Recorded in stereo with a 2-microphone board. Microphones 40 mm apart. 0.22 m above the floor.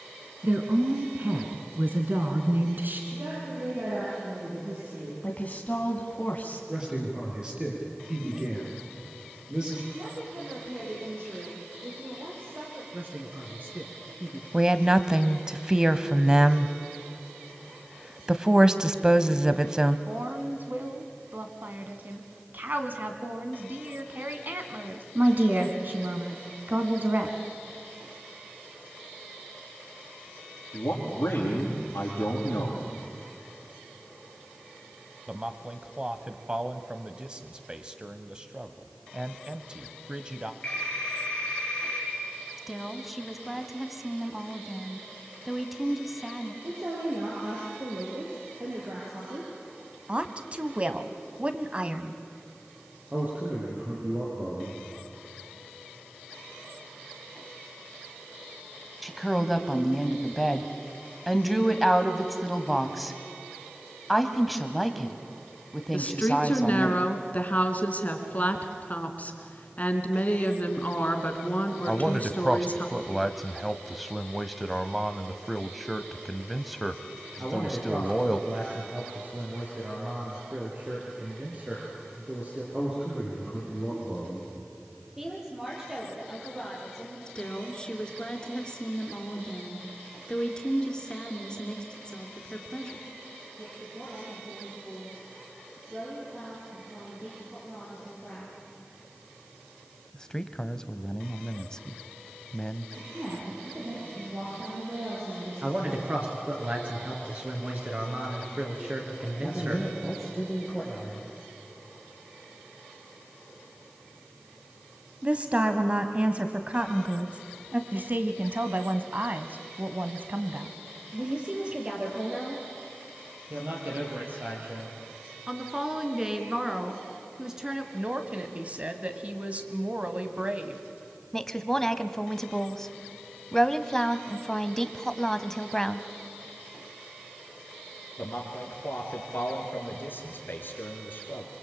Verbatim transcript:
Their only pet was a dog named Sh- You'd have to read that out to me, the history. Like a stalled horse. Resting upon his stick, he began. Listen. What became of head injury? If you once suffered... Resting upon his stick, he began. We had nothing to fear from them. The forest disposes of its own. Horns, Will? Bluff fired at him. Cows have horns, deer carry antlers. My dear, she murmured, God will direct. What rain, I don't know. The muffling cloth had fallen from the distance space during the struggle, and empty, frigid eyes. Still, she was glad to have seen them all again, though a tinge of sadness. And shall we not ask the locusts and the grasshoppers? Ought to will. Wooden iron. I was coming to hunt you up, Bobby. She curled up on the end of the bed and drew it out of its little box. I think she'll like it, with anxious eyes on her. The streets are narrow, the houses have flat tops, and many of them are but one or I two wanted to cross the footlights and help the slim-waisted Armand in the frilled shirt to convince her that I was still loyal. And help the slim-waisted Armand in the frilled shirt to convince her that there was still. I was coming to hunt you up, Bobby. Felix marched over to Uncle Roger's and... Still, she was glad to have seen them all again, though a tinge of sadness mixed itself with her pleasure. Take the boy and take his ball. Row your path and try and beat the hot rods on the grass. The streetcars were running on the Nevsky. Men. I wanted to cross the footlights and help the slim-waisted Armand in a frilled shirt to convince her. Let's do the courtyard. This sty will not answer for cotton goods. As they say, you can tell by one's eyes what one has come about. Will you see Mister Gathercole now? He'll not get over it, Sideshow. On the following day, Varro, whose turn it... Nor can it be said that he was morally brave. Mix with one egg and form into balls. Roll in flour and fry in deep hot lard until brown. The muffling cloth had fallen from the distance space during the struggle,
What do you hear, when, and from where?
0.4 s a woman speaking: 50° right (ahead or behind), 2 m
3.1 s a woman speaking: 75° right (ahead or behind), 9 m
5.2 s a woman speaking: 35° left (ahead or behind), 2.0 m
6.7 s a man speaking: 20° right (ahead or behind), 6 m
9.9 s a woman speaking: 65° right (ahead or behind), 7.5 m
12.9 s a man speaking: 45° right (ahead or behind), 3 m
14.5 s a woman speaking: 15° right (ahead or behind), 1.0 m
20.1 s a woman speaking: 50° right (ahead or behind), 2.5 m
25.1 s a woman speaking: 45° right (ahead or behind), 2 m
30.7 s a man speaking: 80° left, 5 m
35.3 s a man speaking: 20° right (ahead or behind), 1.0 m
40.6 s a phone ringing: 20° left (ahead or behind), 6.5 m
42.6 s a woman speaking: 5° right (ahead or behind), 1.6 m
46.6 s a woman speaking: 75° right (ahead or behind), 4.5 m
50.1 s a woman speaking: 30° right (ahead or behind), 1.4 m
53.1 s a man speaking: 45° right (ahead or behind), 5 m
59.0 s a woman speaking: centre (ahead or behind), 1.5 m
65.9 s a woman speaking: 40° left (ahead or behind), 2.5 m
71.9 s a man speaking: centre (ahead or behind), 1.0 m
77.4 s a man speaking: 40° right (ahead or behind), 4 m
82.7 s a man speaking: 15° right (ahead or behind), 6 m
85.2 s a woman speaking: 10° right (ahead or behind), 6 m
87.3 s a woman speaking: 20° left (ahead or behind), 3 m
93.6 s a woman speaking: 35° right (ahead or behind), 7.5 m
100.1 s a man speaking: 15° left (ahead or behind), 1.0 m
103.0 s a woman speaking: 70° right (ahead or behind), 7.5 m
105.6 s a man speaking: 40° right (ahead or behind), 4 m
109.2 s a man speaking: 5° left (ahead or behind), 6 m
115.2 s a woman speaking: 30° right (ahead or behind), 1.2 m
117.9 s a woman speaking: 45° right (ahead or behind), 1.4 m
121.1 s a woman speaking: 25° right (ahead or behind), 4.5 m
123.5 s a man speaking: 55° right (ahead or behind), 5 m
125.5 s a woman speaking: 15° right (ahead or behind), 2.5 m
127.9 s a woman speaking: 35° right (ahead or behind), 1.6 m
131.3 s a woman speaking: 10° left (ahead or behind), 1.1 m
138.2 s a man speaking: 55° left (ahead or behind), 4 m